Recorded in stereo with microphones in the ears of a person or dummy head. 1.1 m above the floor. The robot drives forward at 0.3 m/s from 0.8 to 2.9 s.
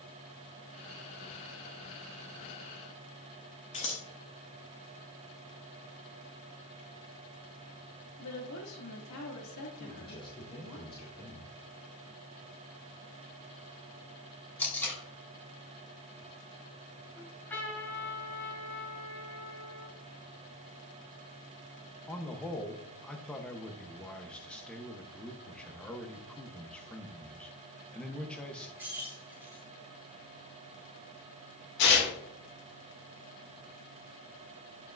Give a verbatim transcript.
The voice from the tower said to her, "Just the thing, Mister King." On the whole, I thought I would be wise to stay with a group which had already proven its friendliness, and in which I...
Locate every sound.
3.7 s scissors: 30° left (ahead or behind), 1.1 m
8.2 s a woman speaking: 85° left, 2 m
9.8 s a man speaking: 30° left (ahead or behind), 3 m
14.6 s tape being pulled: 10° left (ahead or behind), 4 m
17.2 s a trumpet: 15° left (ahead or behind), 2.5 m
22.1 s a man speaking: 10° left (ahead or behind), 0.9 m
28.8 s keys jangling: 15° right (ahead or behind), 3.5 m
31.8 s tearing paper: 60° left (ahead or behind), 2.5 m